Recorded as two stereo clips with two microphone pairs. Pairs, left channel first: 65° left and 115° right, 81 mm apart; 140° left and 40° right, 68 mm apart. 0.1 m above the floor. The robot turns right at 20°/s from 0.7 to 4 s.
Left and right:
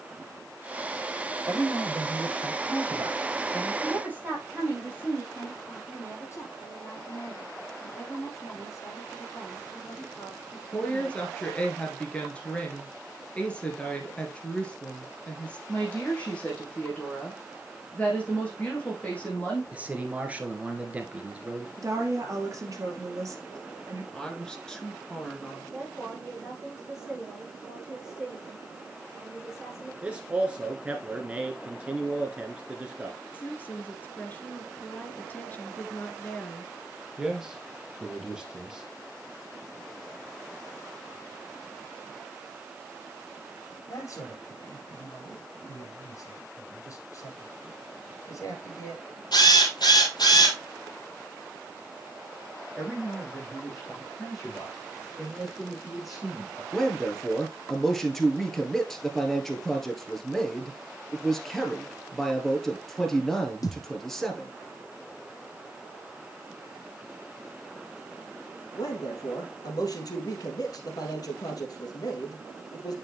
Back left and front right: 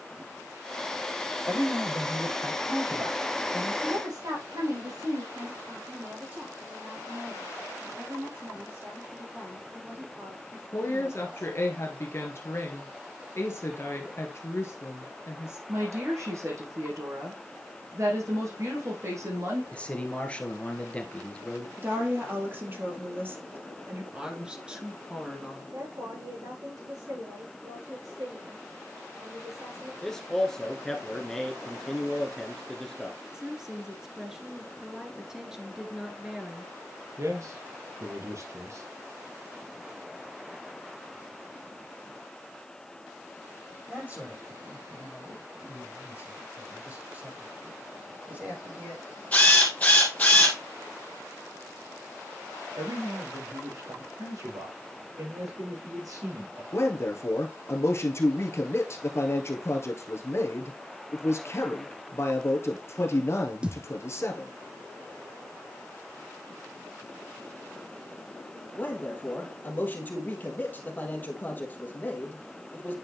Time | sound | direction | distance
1.5 | a man speaking | 85° right | 5.5 m
3.8 | a woman speaking | 55° right | 4 m
5.3 | a woman speaking | 15° left | 4 m
10.7 | a woman speaking | 135° left | 1.8 m
15.7 | a woman speaking | 10° right | 4 m
19.7 | a man speaking | 170° right | 1.5 m
21.8 | a woman speaking | 85° right | 2.5 m
24.1 | a woman speaking | straight ahead | 1.7 m
25.7 | a woman speaking | 30° right | 6 m
30.0 | a man speaking | 155° right | 1.2 m
33.3 | a woman speaking | 30° left | 1.4 m
37.2 | a man speaking | 40° right | 2 m
43.9 | a man speaking | 20° left | 4 m
49.3 | a drill | 75° left | 2.5 m
52.8 | a man speaking | 25° right | 4.5 m
56.7 | a man speaking | 150° left | 1.6 m
63.6 | a thud | 30° left | 1.1 m
68.8 | a man speaking | 80° left | 2.5 m